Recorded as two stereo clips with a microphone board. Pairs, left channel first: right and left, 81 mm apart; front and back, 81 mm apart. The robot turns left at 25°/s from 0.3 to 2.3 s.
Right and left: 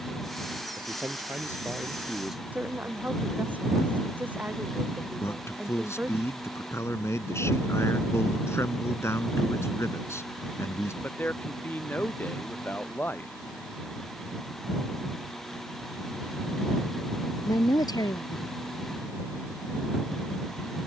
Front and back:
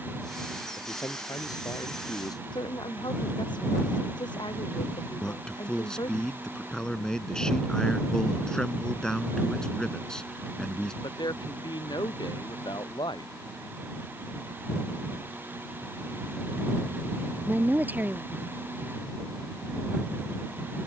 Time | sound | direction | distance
0.8 | a man speaking | 45° left | ?
2.5 | a woman speaking | 20° left | ?
5.2 | a man speaking | 75° right | ?
11.0 | a man speaking | 20° right | ?
17.4 | a woman speaking | 115° right | ?